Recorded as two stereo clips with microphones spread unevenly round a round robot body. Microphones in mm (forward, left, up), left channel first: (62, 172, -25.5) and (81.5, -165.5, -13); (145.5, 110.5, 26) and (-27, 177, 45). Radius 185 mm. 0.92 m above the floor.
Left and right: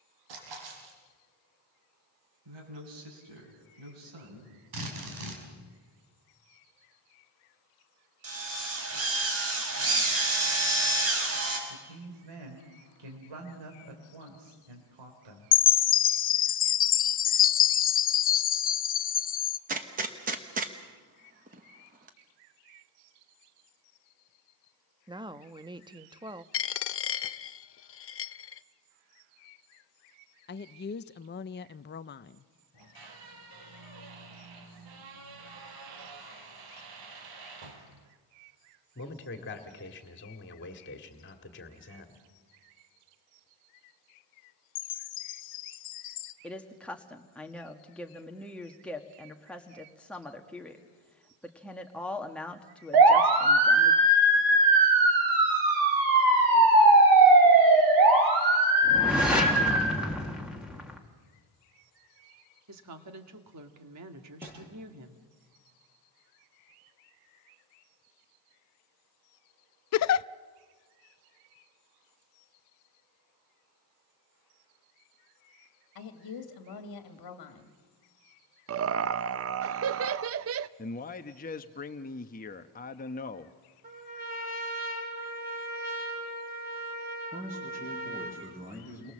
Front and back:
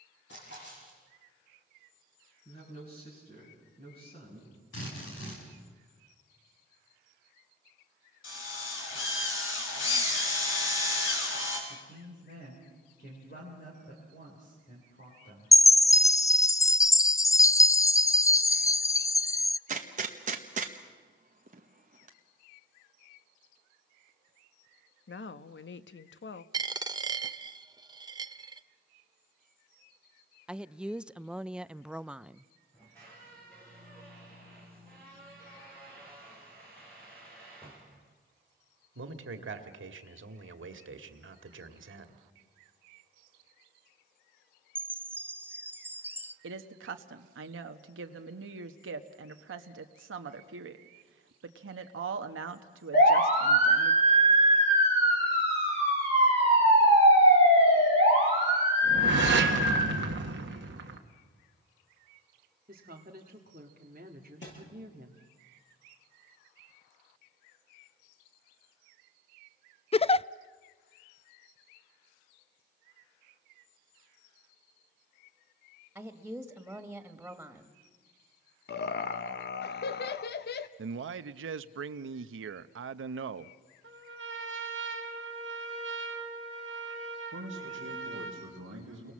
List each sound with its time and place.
0.3 s a splash: 80° right, 5.5 m
2.5 s a man speaking: 90° right, 8 m
4.7 s a drill: 60° right, 5.5 m
8.2 s a drill: 40° right, 6.5 m
11.7 s a man speaking: 85° right, 3.5 m
15.5 s a chime: 40° left, 0.5 m
19.7 s a gunshot: 150° right, 1.2 m
25.1 s a woman speaking: 10° right, 1.0 m
26.5 s a dropped coin: 115° left, 0.7 m
30.5 s a woman speaking: 65° left, 0.6 m
32.7 s a squeak: 110° right, 3 m
39.0 s a man speaking: 155° left, 2 m
44.8 s a chime: 75° left, 1.0 m
46.4 s a woman speaking: straight behind, 1.1 m
52.9 s a siren: 70° right, 3 m; by 59.8 s 60° right, 9 m
58.8 s a whoosh: 175° right, 1.7 m
62.7 s a woman speaking: 135° right, 1.8 m
64.4 s a thud: 5° right, 8.5 m
69.9 s a giggle: 45° left, 0.6 m
76.0 s a woman speaking: 75° left, 2 m
78.7 s laughter: 40° right, 0.6 m
80.8 s a man speaking: 160° left, 0.8 m
83.8 s a trumpet: 155° right, 3 m
87.3 s a man speaking: 155° right, 4 m